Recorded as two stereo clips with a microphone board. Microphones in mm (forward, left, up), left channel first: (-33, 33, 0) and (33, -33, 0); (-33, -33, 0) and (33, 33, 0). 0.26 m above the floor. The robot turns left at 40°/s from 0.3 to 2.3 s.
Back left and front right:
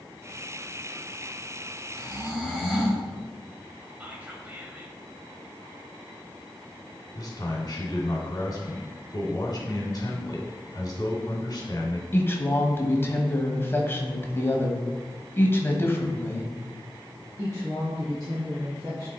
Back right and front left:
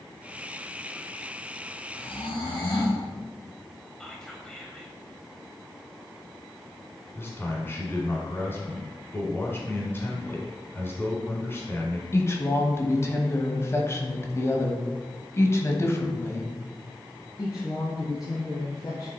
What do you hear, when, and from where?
1.9 s snoring: 115° right, 2.5 m; by 3.0 s 130° right, 2.5 m
4.0 s whispering: 65° right, 1.1 m
7.2 s a man speaking: 165° left, 1.6 m
12.1 s a woman speaking: 175° right, 1.1 m
17.4 s a woman speaking: 90° right, 2.5 m